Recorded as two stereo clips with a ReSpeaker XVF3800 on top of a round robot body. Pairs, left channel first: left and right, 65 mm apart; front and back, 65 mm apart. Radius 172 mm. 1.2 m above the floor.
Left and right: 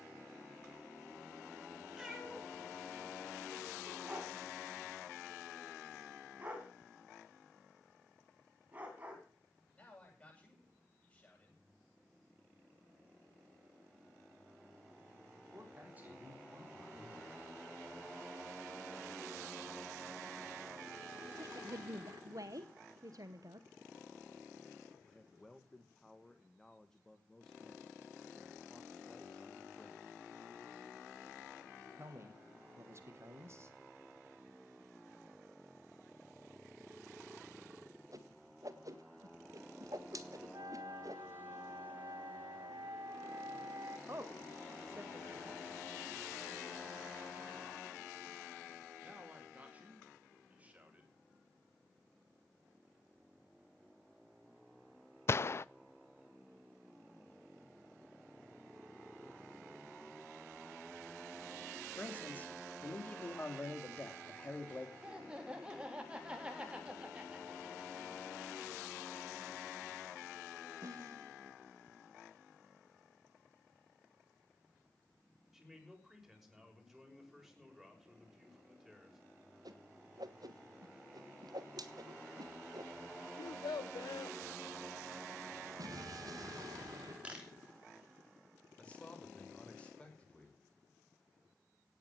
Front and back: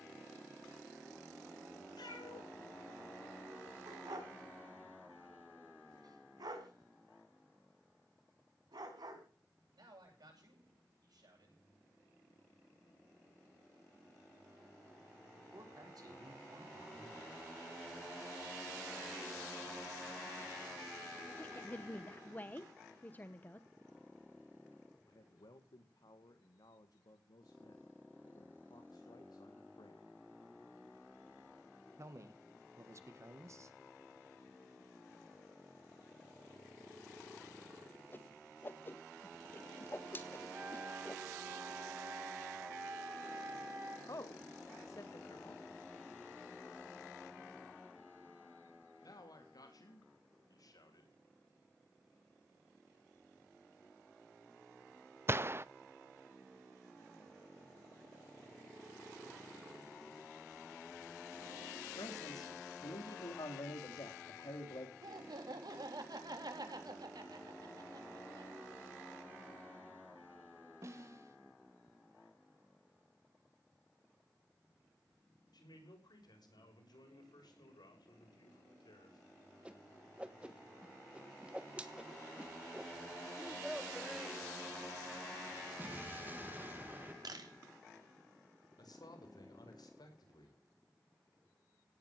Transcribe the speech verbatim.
Now I've got you, he shouted. Poor Patsy. It would be that way, returned the goat. Have wealth and power and knowledge above most men. Tell me, what has become this? Oh, said the goat. Now I've got you, he shouted. For instance, immediately on learning the death of Harry Blake. She made no pretense now of enjoying the first snowdrops or the view from the terrace. You go, girl! I saw the thing unexpectedly.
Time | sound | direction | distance
2.0 | a cat meowing | 5° right | 5.5 m
3.9 | a dog barking | 160° right | 2.5 m
9.8 | a man speaking | 165° left | 9.5 m
15.5 | a man speaking | 155° right | 4.5 m
21.3 | a woman speaking | 60° right | 1.1 m
25.1 | a man speaking | 10° left | 2.0 m
32.0 | a man speaking | 135° right | 1.6 m
38.1 | a whoosh | 55° right | 1.8 m
40.5 | a flute | 120° right | 2 m
44.1 | a woman speaking | 40° right | 1.4 m
49.0 | a man speaking | 20° right | 3 m
55.3 | a gunshot | 135° left | 0.6 m
62.0 | a man speaking | 25° left | 2.5 m
65.0 | laughter | 165° right | 3.5 m
70.8 | a snare drum | 140° right | 0.7 m
75.5 | a man speaking | straight ahead | 6.5 m
79.7 | a whoosh | 105° right | 1.5 m
83.4 | a child speaking | 100° left | 0.5 m
85.8 | an explosion | 115° right | 1.5 m
87.2 | a camera shutter | 160° right | 3.5 m
88.8 | a man speaking | 20° left | 5.5 m